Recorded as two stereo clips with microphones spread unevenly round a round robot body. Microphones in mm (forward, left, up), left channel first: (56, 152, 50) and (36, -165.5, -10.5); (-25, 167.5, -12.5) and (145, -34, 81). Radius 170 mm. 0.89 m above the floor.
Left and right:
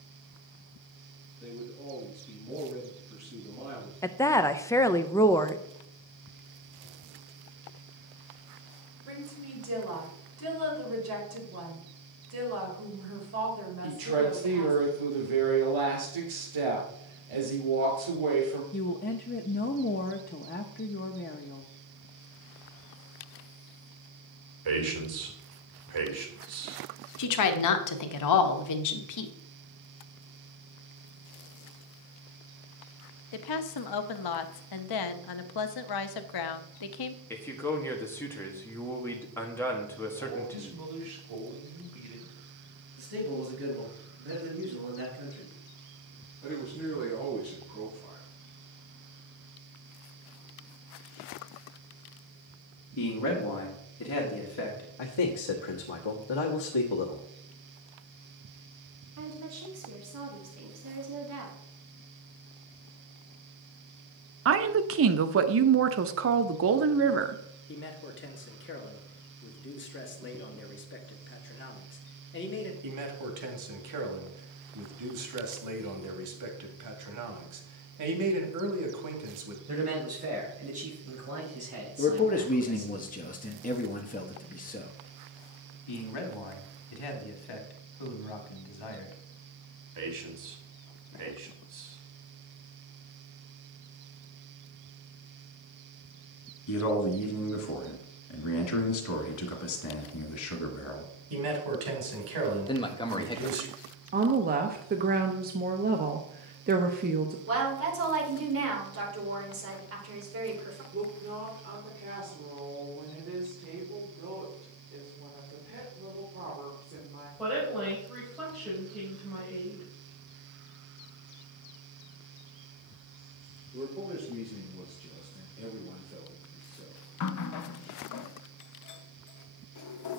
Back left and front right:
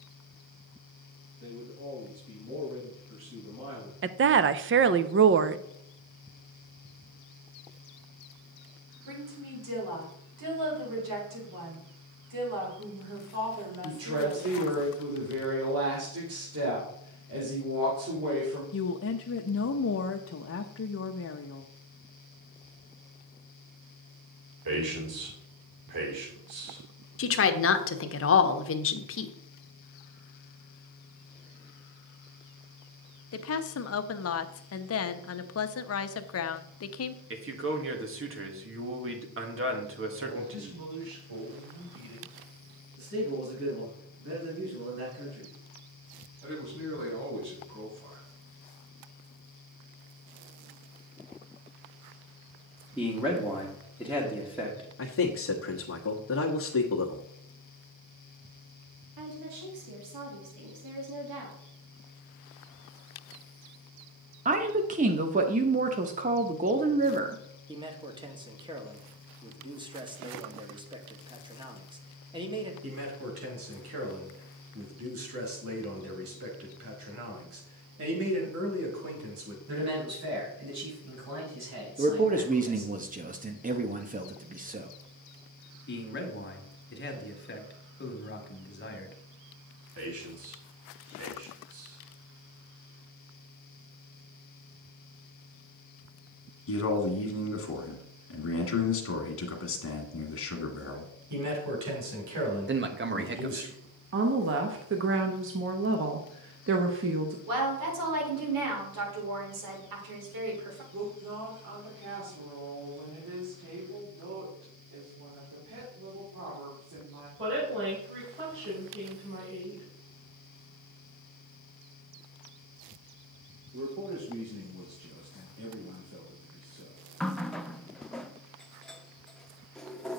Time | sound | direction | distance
1.4 | a man speaking | 15° right | 5 m
4.0 | a woman speaking | 5° right | 0.6 m
9.1 | a woman speaking | 50° right | 4.5 m
13.8 | a woman speaking | 100° right | 3 m
18.7 | a woman speaking | 155° left | 0.5 m
24.6 | a man speaking | 85° right | 3 m
27.2 | a woman speaking | 125° left | 1.0 m
33.3 | a woman speaking | 115° left | 0.8 m
37.3 | a man speaking | straight ahead | 1.9 m
40.2 | a man speaking | 70° right | 3.5 m
43.0 | a man speaking | 95° right | 4.5 m
46.4 | a man speaking | 10° right | 6 m
53.0 | a man speaking | 45° left | 1.9 m
55.0 | a man speaking | 100° left | 1.2 m
59.2 | a woman speaking | 60° right | 2 m
64.5 | a woman speaking | 125° right | 0.7 m
67.7 | a man speaking | 30° left | 1.9 m
72.8 | a man speaking | 105° right | 2 m
79.7 | a man speaking | 25° right | 6 m
82.0 | a man speaking | 20° left | 1.1 m
85.9 | a man speaking | 100° left | 1.8 m
90.0 | a man speaking | 100° right | 2.5 m
96.7 | a man speaking | 125° left | 1.6 m
101.3 | a man speaking | 95° right | 3.5 m
102.7 | a man speaking | 5° left | 1.4 m
104.1 | a woman speaking | 100° right | 0.8 m
107.5 | a woman speaking | 50° right | 4 m
110.9 | a woman speaking | 40° right | 3.5 m
117.4 | a woman speaking | 5° right | 5 m
123.7 | a man speaking | 25° right | 4 m
127.2 | a running tap | 45° left | 0.7 m